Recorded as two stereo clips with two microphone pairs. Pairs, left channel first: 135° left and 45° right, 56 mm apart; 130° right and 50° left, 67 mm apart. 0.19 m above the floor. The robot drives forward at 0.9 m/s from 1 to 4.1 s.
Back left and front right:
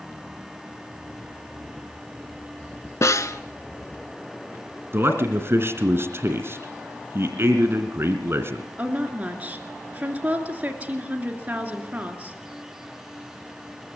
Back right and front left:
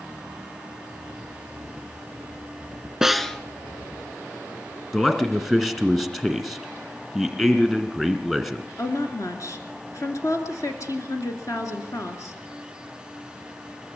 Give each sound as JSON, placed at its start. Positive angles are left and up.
{"t": 3.0, "sound": "a snare drum", "azimuth_deg": 130, "distance_m": 0.5}
{"t": 4.9, "sound": "a man speaking", "azimuth_deg": -45, "distance_m": 2.0}
{"t": 8.8, "sound": "a woman speaking", "azimuth_deg": -105, "distance_m": 2.5}